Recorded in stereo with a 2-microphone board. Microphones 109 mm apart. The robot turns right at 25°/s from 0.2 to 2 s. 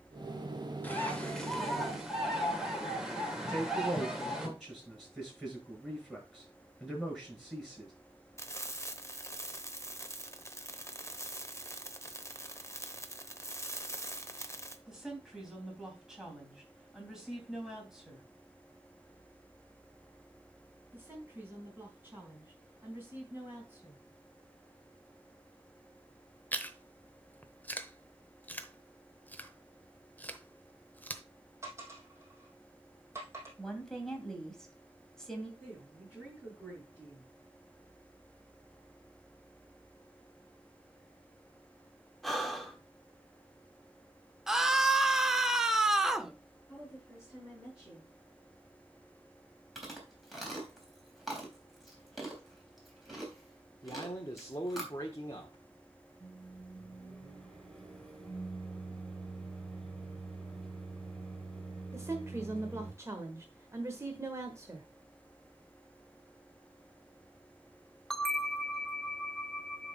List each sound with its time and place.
0.8 s a bird: 15° left (ahead or behind), 2 m; by 4.5 s 5° right (ahead or behind), 2 m
3.5 s a man speaking: centre (ahead or behind), 6.5 m
8.4 s frying: 25° left (ahead or behind), 0.9 m
14.9 s a woman speaking: 5° right (ahead or behind), 3.5 m
20.9 s a woman speaking: 20° right (ahead or behind), 4 m
26.5 s chewing: 15° left (ahead or behind), 0.8 m
31.6 s a dropped coin: 25° right (ahead or behind), 3.5 m
33.6 s a woman speaking: 5° left (ahead or behind), 2.5 m
35.6 s a woman speaking: 10° right (ahead or behind), 6.5 m
42.2 s breathing: centre (ahead or behind), 1.4 m
44.5 s a scream: 5° right (ahead or behind), 0.8 m
46.7 s a woman speaking: 5° right (ahead or behind), 5 m
49.8 s chewing: centre (ahead or behind), 3.5 m
53.8 s a man speaking: 30° left (ahead or behind), 1.3 m
56.2 s a microwave: 5° left (ahead or behind), 3 m
61.9 s a woman speaking: 25° right (ahead or behind), 1.2 m
68.1 s a bell: 5° left (ahead or behind), 0.6 m